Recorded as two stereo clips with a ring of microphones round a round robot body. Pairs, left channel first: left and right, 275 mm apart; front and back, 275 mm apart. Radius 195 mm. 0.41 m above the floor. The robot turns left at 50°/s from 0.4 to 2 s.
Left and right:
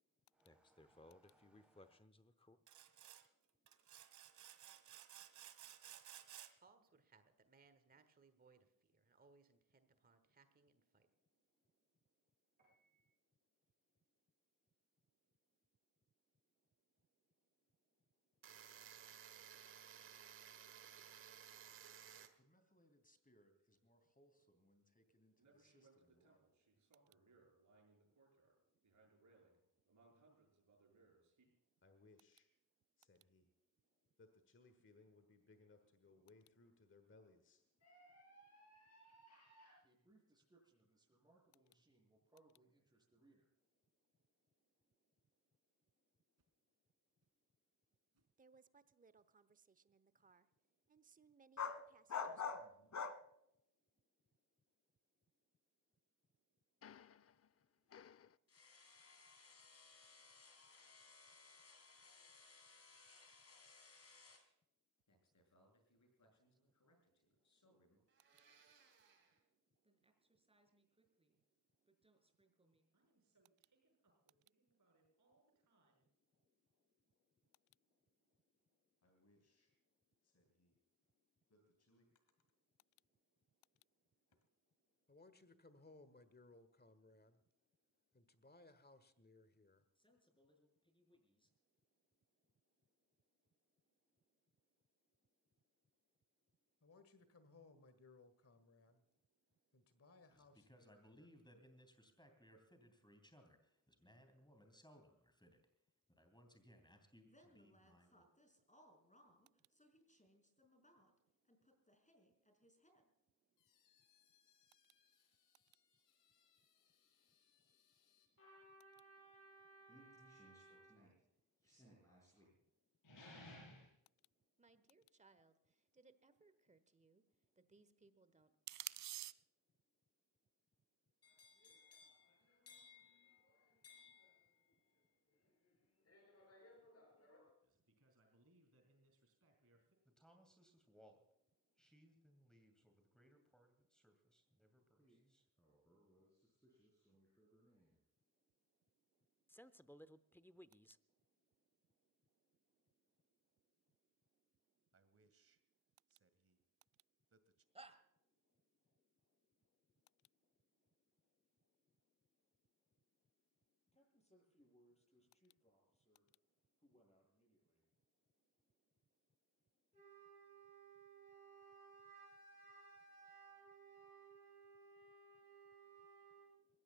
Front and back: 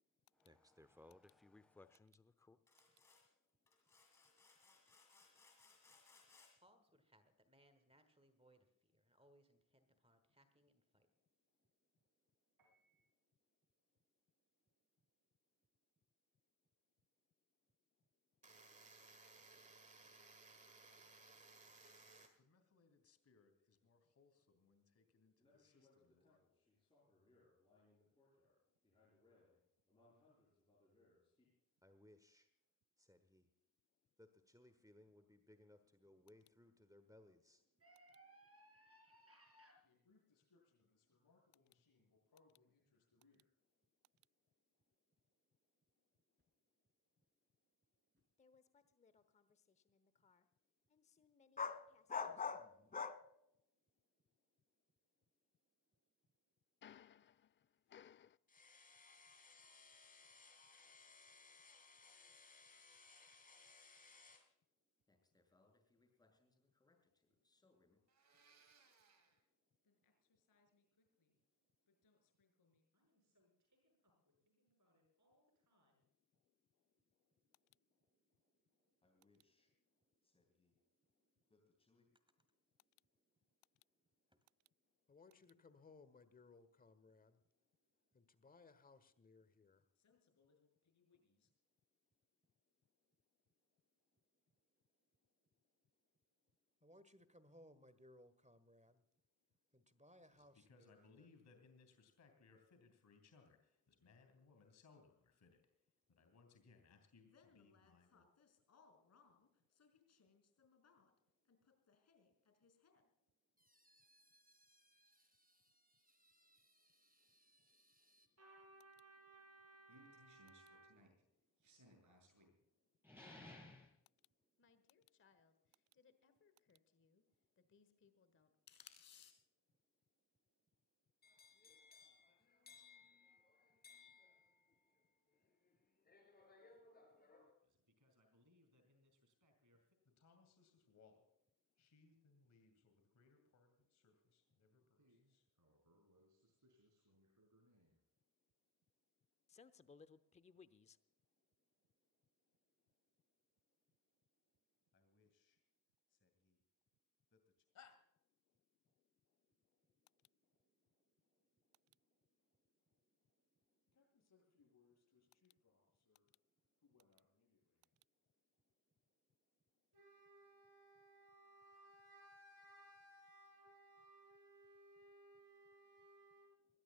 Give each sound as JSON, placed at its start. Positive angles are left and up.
{"t": 0.5, "sound": "a man speaking", "azimuth_deg": 140, "distance_m": 0.8}
{"t": 2.7, "sound": "sawing", "azimuth_deg": -85, "distance_m": 1.7}
{"t": 6.6, "sound": "a man speaking", "azimuth_deg": -125, "distance_m": 1.4}
{"t": 12.6, "sound": "a piano", "azimuth_deg": -160, "distance_m": 7.0}
{"t": 18.4, "sound": "a buzzer", "azimuth_deg": -120, "distance_m": 1.4}
{"t": 22.4, "sound": "a man speaking", "azimuth_deg": 30, "distance_m": 3.0}
{"t": 25.4, "sound": "a man speaking", "azimuth_deg": -75, "distance_m": 7.0}
{"t": 31.8, "sound": "a man speaking", "azimuth_deg": 110, "distance_m": 1.5}
{"t": 37.8, "sound": "a scream", "azimuth_deg": 145, "distance_m": 8.0}
{"t": 39.8, "sound": "a man speaking", "azimuth_deg": -15, "distance_m": 7.0}
{"t": 46.4, "sound": "a whoosh", "azimuth_deg": -115, "distance_m": 1.4}
{"t": 48.4, "sound": "a woman speaking", "azimuth_deg": -50, "distance_m": 0.9}
{"t": 51.6, "sound": "a dog barking", "azimuth_deg": 65, "distance_m": 1.3}
{"t": 56.8, "sound": "ticking", "azimuth_deg": 50, "distance_m": 0.6}
{"t": 58.5, "sound": "hammering", "azimuth_deg": 60, "distance_m": 4.0}
{"t": 65.1, "sound": "a man speaking", "azimuth_deg": 75, "distance_m": 7.0}
{"t": 68.1, "sound": "a blender", "azimuth_deg": -145, "distance_m": 2.5}
{"t": 69.8, "sound": "a woman speaking", "azimuth_deg": -20, "distance_m": 5.5}
{"t": 72.9, "sound": "a woman speaking", "azimuth_deg": -135, "distance_m": 6.5}
{"t": 79.0, "sound": "a man speaking", "azimuth_deg": 70, "distance_m": 4.0}
{"t": 82.2, "sound": "a drawer", "azimuth_deg": 110, "distance_m": 1.7}
{"t": 85.1, "sound": "a man speaking", "azimuth_deg": 50, "distance_m": 1.7}
{"t": 90.0, "sound": "a man speaking", "azimuth_deg": 20, "distance_m": 6.5}
{"t": 96.8, "sound": "a man speaking", "azimuth_deg": 120, "distance_m": 1.6}
{"t": 100.3, "sound": "a man speaking", "azimuth_deg": 15, "distance_m": 3.0}
{"t": 107.2, "sound": "a woman speaking", "azimuth_deg": 25, "distance_m": 5.5}
{"t": 113.6, "sound": "a squeak", "azimuth_deg": 120, "distance_m": 3.0}
{"t": 118.4, "sound": "a trumpet", "azimuth_deg": 150, "distance_m": 7.5}
{"t": 119.9, "sound": "a man speaking", "azimuth_deg": 175, "distance_m": 8.0}
{"t": 123.0, "sound": "a door slam", "azimuth_deg": 100, "distance_m": 9.0}
{"t": 124.6, "sound": "a woman speaking", "azimuth_deg": -35, "distance_m": 1.5}
{"t": 128.7, "sound": "tape being pulled", "azimuth_deg": -65, "distance_m": 0.7}
{"t": 131.2, "sound": "a bell", "azimuth_deg": 55, "distance_m": 4.5}
{"t": 137.6, "sound": "a man speaking", "azimuth_deg": -145, "distance_m": 3.5}
{"t": 140.1, "sound": "a man speaking", "azimuth_deg": 5, "distance_m": 3.0}
{"t": 145.0, "sound": "a man speaking", "azimuth_deg": 175, "distance_m": 4.0}
{"t": 149.5, "sound": "a man speaking", "azimuth_deg": 20, "distance_m": 0.8}
{"t": 154.9, "sound": "a man speaking", "azimuth_deg": -55, "distance_m": 2.0}
{"t": 157.8, "sound": "a shout", "azimuth_deg": -25, "distance_m": 1.9}
{"t": 163.9, "sound": "a man speaking", "azimuth_deg": 25, "distance_m": 9.0}
{"t": 169.9, "sound": "a flute", "azimuth_deg": -165, "distance_m": 8.5}